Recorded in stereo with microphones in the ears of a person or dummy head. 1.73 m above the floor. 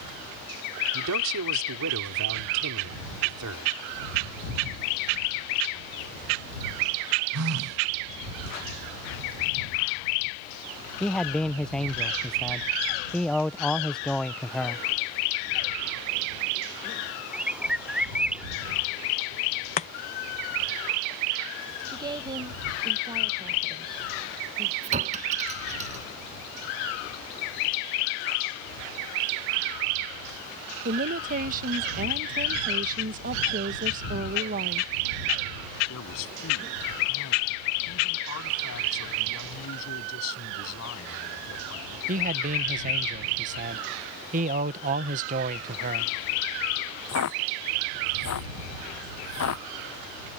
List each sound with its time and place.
0.9 s a man speaking: 80° right
7.3 s a phone buzzing: 80° right
11.0 s a man speaking: 5° left (ahead or behind)
17.3 s a bird: 5° right (ahead or behind)
19.8 s chopping: 35° left (ahead or behind)
21.9 s a woman speaking: 20° right (ahead or behind)
24.8 s a clink: 40° right (ahead or behind)
30.9 s a woman speaking: 45° right (ahead or behind)
35.9 s a man speaking: 75° left (ahead or behind)
42.1 s a man speaking: 40° right (ahead or behind)
47.1 s footsteps: 70° left (ahead or behind); by 49.6 s 75° left (ahead or behind)